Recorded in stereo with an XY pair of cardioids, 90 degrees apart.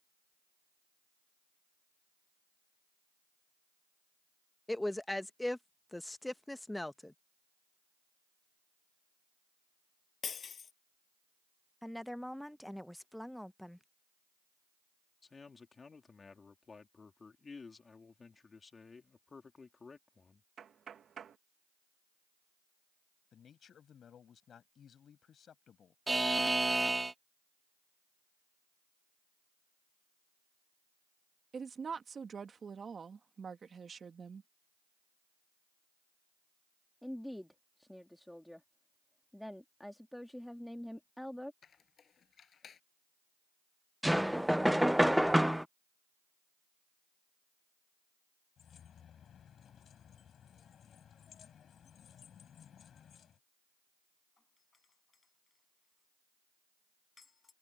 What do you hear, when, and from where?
4.7 s a woman speaking: 10° left
10.2 s breaking glass: 50° left
11.8 s a woman speaking: 5° left
15.2 s a man speaking: 35° left
20.6 s knocking: 60° right
23.3 s a man speaking: 60° left
26.1 s a buzzer: 15° right
31.5 s a woman speaking: 45° right
37.0 s a woman speaking: 5° left
41.6 s a squeak: 55° left
44.0 s knocking: straight ahead
48.6 s keys jangling: 60° left
54.4 s a doorbell: 35° left